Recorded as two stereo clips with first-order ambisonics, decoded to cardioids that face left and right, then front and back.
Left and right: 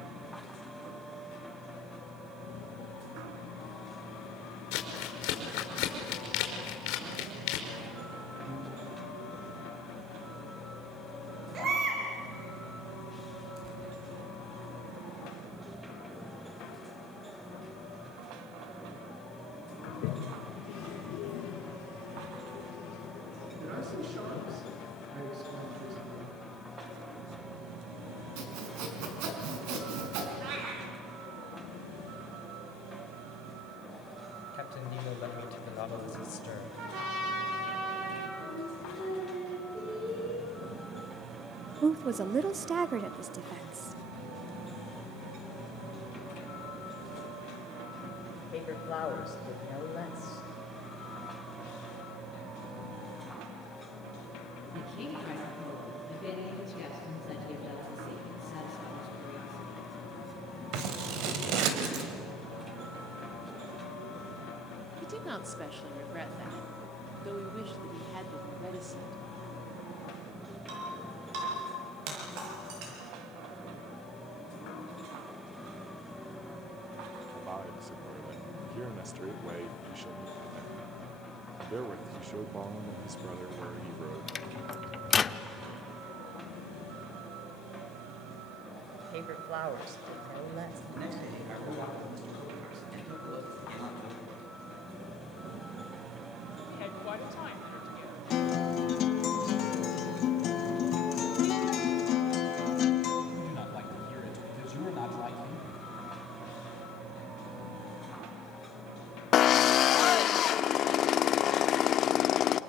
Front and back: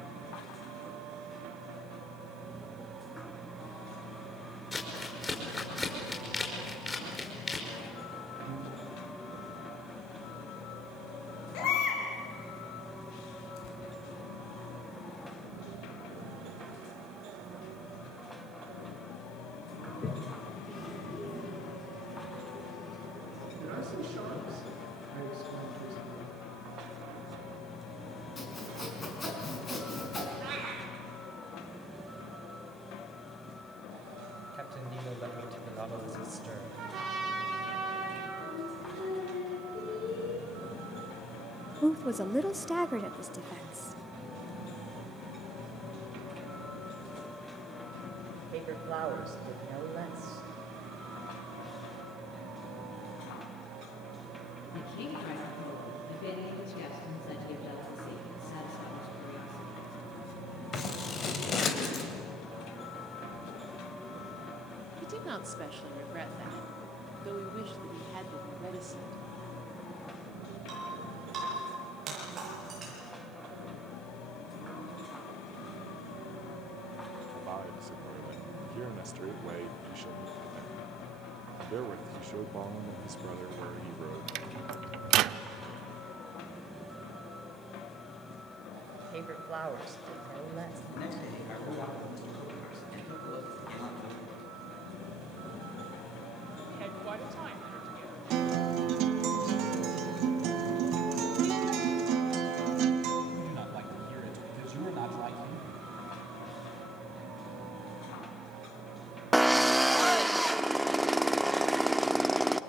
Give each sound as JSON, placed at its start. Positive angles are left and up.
{"t": 4.7, "sound": "crumpling", "azimuth_deg": 80, "distance_m": 5.0}
{"t": 8.4, "sound": "a piano", "azimuth_deg": -135, "distance_m": 2.5}
{"t": 11.5, "sound": "a baby crying", "azimuth_deg": -30, "distance_m": 5.0}
{"t": 13.6, "sound": "tearing paper", "azimuth_deg": -25, "distance_m": 4.0}
{"t": 19.9, "sound": "a toilet flushing", "azimuth_deg": 75, "distance_m": 2.0}
{"t": 23.6, "sound": "a man speaking", "azimuth_deg": -140, "distance_m": 7.5}
{"t": 28.4, "sound": "sawing", "azimuth_deg": -75, "distance_m": 5.0}
{"t": 30.4, "sound": "a cat meowing", "azimuth_deg": -125, "distance_m": 5.0}
{"t": 34.5, "sound": "a man speaking", "azimuth_deg": 105, "distance_m": 4.0}
{"t": 36.8, "sound": "a trumpet", "azimuth_deg": -120, "distance_m": 4.5}
{"t": 38.4, "sound": "singing", "azimuth_deg": -35, "distance_m": 7.5}
{"t": 41.8, "sound": "a woman speaking", "azimuth_deg": -95, "distance_m": 0.6}
{"t": 48.3, "sound": "a woman speaking", "azimuth_deg": 145, "distance_m": 1.9}
{"t": 54.7, "sound": "a woman speaking", "azimuth_deg": -5, "distance_m": 7.5}
{"t": 60.7, "sound": "scissors", "azimuth_deg": -65, "distance_m": 3.0}
{"t": 65.0, "sound": "a woman speaking", "azimuth_deg": -165, "distance_m": 1.2}
{"t": 70.7, "sound": "breaking glass", "azimuth_deg": -115, "distance_m": 7.5}
{"t": 77.3, "sound": "a man speaking", "azimuth_deg": -155, "distance_m": 0.8}
{"t": 84.3, "sound": "a microwave", "azimuth_deg": 155, "distance_m": 0.7}
{"t": 88.9, "sound": "a woman speaking", "azimuth_deg": -110, "distance_m": 2.0}
{"t": 90.9, "sound": "a man speaking", "azimuth_deg": -50, "distance_m": 5.5}
{"t": 96.7, "sound": "a woman speaking", "azimuth_deg": 125, "distance_m": 3.5}
{"t": 98.3, "sound": "a guitar", "azimuth_deg": 140, "distance_m": 2.5}
{"t": 103.3, "sound": "a man speaking", "azimuth_deg": 155, "distance_m": 4.0}
{"t": 109.3, "sound": "a drill", "azimuth_deg": 95, "distance_m": 0.6}